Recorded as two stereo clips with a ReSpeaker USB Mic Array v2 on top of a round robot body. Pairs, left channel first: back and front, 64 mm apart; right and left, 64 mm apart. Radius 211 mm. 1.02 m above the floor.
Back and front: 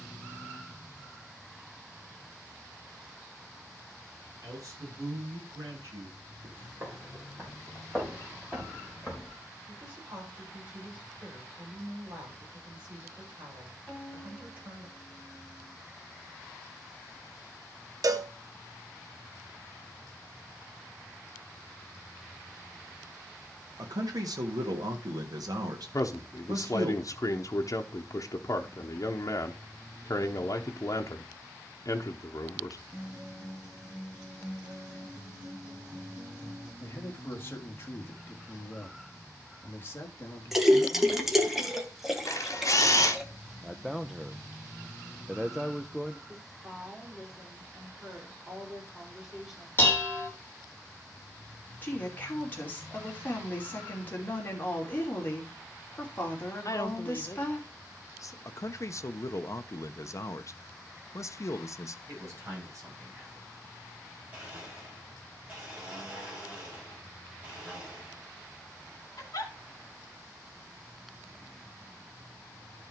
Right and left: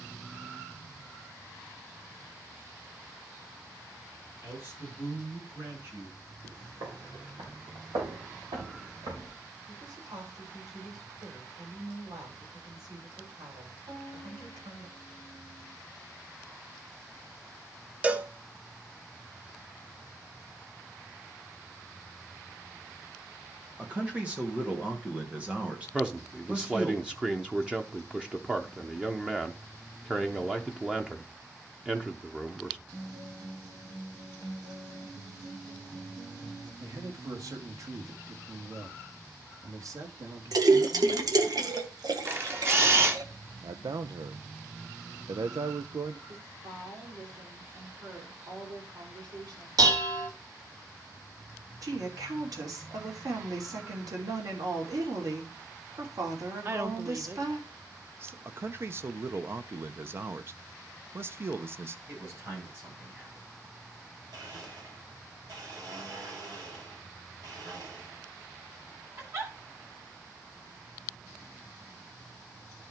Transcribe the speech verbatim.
Else the boon we grant you. With this apostrophe to his spirit, holding no light but the conceit of the tower, the hunter turned. A country so little opulent as ours. Presently, the sliding screens were gently pushed apart, and a young man, carrying a lighted lantern, entered the room. Where they headed for a certain tree that Dick knew well, and they sat down to I found her, but as I was going to spy, listened, and heard all their conversation. She a countess of a family second to none in all Italy. Her father I don't believe it. Fact. A country so little opulent as ours must feel this necessity. It was time that something happened.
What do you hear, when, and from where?
4.4 s a man speaking: 40° left, 8.5 m
6.4 s footsteps: 70° left, 4.5 m; by 9.4 s 95° left, 4.5 m
9.7 s a woman speaking: 65° left, 7 m
13.9 s a violin: 90° left, 4.5 m
18.0 s a cowbell: 20° left, 1.0 m
23.8 s a man speaking: 20° left, 1.6 m
25.9 s a man speaking: 165° left, 1.1 m
32.9 s a guitar: 70° left, 3.5 m
36.8 s a man speaking: 125° left, 1.9 m
40.5 s a splash: 85° left, 1.8 m
42.2 s a camera shutter: 140° left, 1.6 m
43.6 s a man speaking: 85° left, 0.7 m
46.3 s a woman speaking: 80° left, 5 m
49.8 s dishes clattering: 120° left, 1.6 m
51.8 s a woman speaking: 120° left, 3 m
56.6 s a woman speaking: 145° left, 1.3 m
58.5 s a man speaking: 140° left, 0.7 m
62.1 s a man speaking: 40° left, 9 m
64.3 s a blender: 70° left, 5.5 m
69.2 s a giggle: 135° left, 2.5 m